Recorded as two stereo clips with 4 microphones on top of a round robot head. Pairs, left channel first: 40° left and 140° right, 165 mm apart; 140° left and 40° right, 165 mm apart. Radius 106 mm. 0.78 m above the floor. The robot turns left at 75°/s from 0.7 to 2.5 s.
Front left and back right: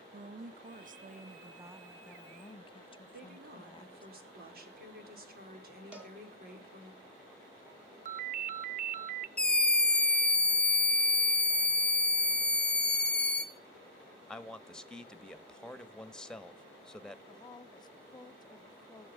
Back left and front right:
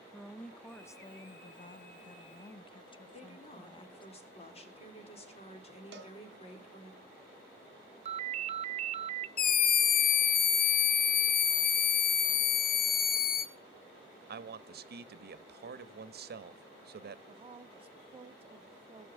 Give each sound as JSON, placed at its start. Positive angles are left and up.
{"t": 0.1, "sound": "a woman speaking", "azimuth_deg": -135, "distance_m": 0.8}
{"t": 3.1, "sound": "a woman speaking", "azimuth_deg": -165, "distance_m": 3.0}
{"t": 5.9, "sound": "a cowbell", "azimuth_deg": -55, "distance_m": 1.9}
{"t": 8.1, "sound": "a ringtone", "azimuth_deg": -95, "distance_m": 0.6}
{"t": 9.4, "sound": "a scream", "azimuth_deg": 120, "distance_m": 0.6}
{"t": 14.3, "sound": "a man speaking", "azimuth_deg": -45, "distance_m": 1.2}
{"t": 17.3, "sound": "a woman speaking", "azimuth_deg": -10, "distance_m": 0.6}